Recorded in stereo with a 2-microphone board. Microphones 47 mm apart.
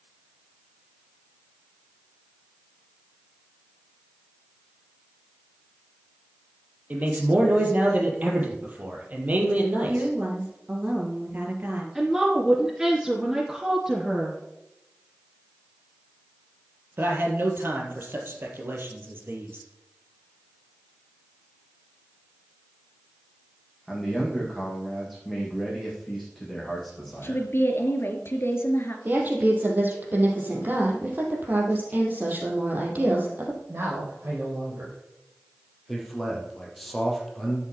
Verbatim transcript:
It makes more noise now than it ever did before, and mainly at night. Here he was, alone without a guide. And Mama wouldn't answer when I called to her. But I had no time for such speculations as these. And the younger comrades made ready a feast to their heart's desire. She would be at any rate two days in the house. The attributes of this beneficent god reflect the progress and social and moral ideals of a... Now I no longer. They fled like soft, un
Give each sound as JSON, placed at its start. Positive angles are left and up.
{"t": 6.9, "sound": "a man speaking", "side_deg": -35, "distance_m": 3.5}
{"t": 9.9, "sound": "a woman speaking", "side_deg": -45, "distance_m": 3.0}
{"t": 11.9, "sound": "a woman speaking", "side_deg": -15, "distance_m": 2.0}
{"t": 17.0, "sound": "a man speaking", "side_deg": -55, "distance_m": 3.5}
{"t": 23.9, "sound": "a man speaking", "side_deg": 0, "distance_m": 7.0}
{"t": 27.2, "sound": "a woman speaking", "side_deg": 55, "distance_m": 2.5}
{"t": 29.1, "sound": "a woman speaking", "side_deg": -40, "distance_m": 4.0}
{"t": 33.7, "sound": "a man speaking", "side_deg": -60, "distance_m": 5.0}
{"t": 35.9, "sound": "a man speaking", "side_deg": 0, "distance_m": 4.0}